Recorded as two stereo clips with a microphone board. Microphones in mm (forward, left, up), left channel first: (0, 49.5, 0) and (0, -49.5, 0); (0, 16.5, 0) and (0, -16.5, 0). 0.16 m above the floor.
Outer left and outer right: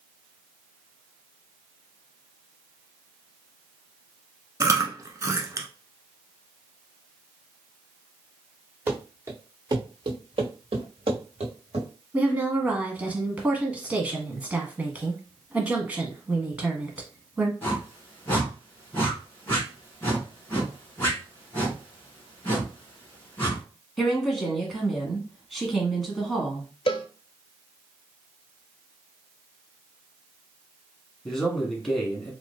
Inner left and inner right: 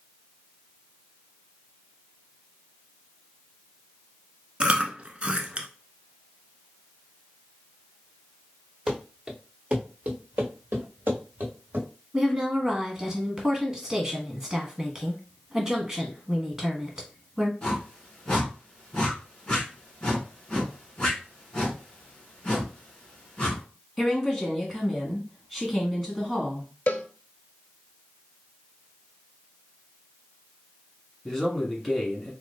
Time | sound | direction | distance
4.6 | chewing | 35° right (ahead or behind) | 0.6 m
8.9 | running footsteps | 15° right (ahead or behind) | 1.1 m
12.1 | a woman speaking | 15° right (ahead or behind) | 1.0 m
17.6 | a whoosh | 20° left (ahead or behind) | 2 m
24.0 | a woman speaking | centre (ahead or behind) | 1.3 m
26.9 | a cowbell | 65° left (ahead or behind) | 0.7 m
31.2 | a man speaking | 5° left (ahead or behind) | 1.3 m